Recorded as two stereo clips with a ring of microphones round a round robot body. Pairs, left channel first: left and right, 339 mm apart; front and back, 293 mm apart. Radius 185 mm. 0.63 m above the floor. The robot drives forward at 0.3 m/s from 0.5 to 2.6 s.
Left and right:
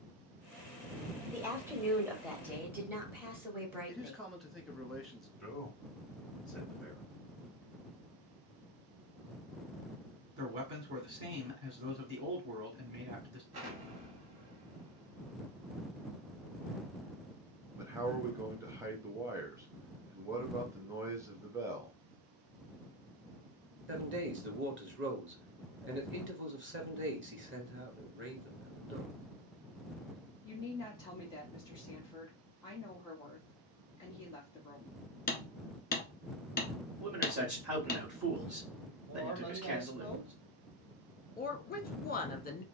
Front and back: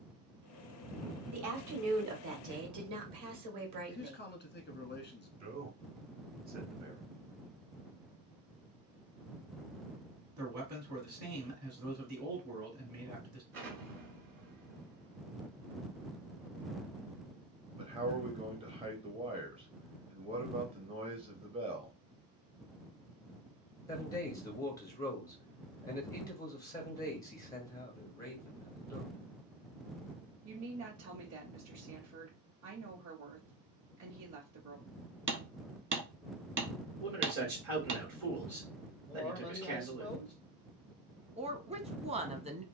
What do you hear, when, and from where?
1.3 s a woman speaking: 170° right, 1.1 m; by 4.2 s 175° right, 1.4 m
3.9 s a man speaking: straight ahead, 1.0 m
5.4 s a man speaking: straight behind, 1.6 m
10.4 s a man speaking: 150° right, 2 m
13.5 s an explosion: 130° right, 1.7 m
17.7 s a man speaking: 155° right, 0.9 m
23.9 s a man speaking: 70° right, 1.2 m
30.4 s a woman speaking: 165° left, 1.0 m
35.3 s hammering: 145° left, 1.0 m
37.0 s a man speaking: 155° right, 1.4 m
39.1 s a man speaking: 85° right, 1.0 m
41.4 s a woman speaking: 130° left, 0.8 m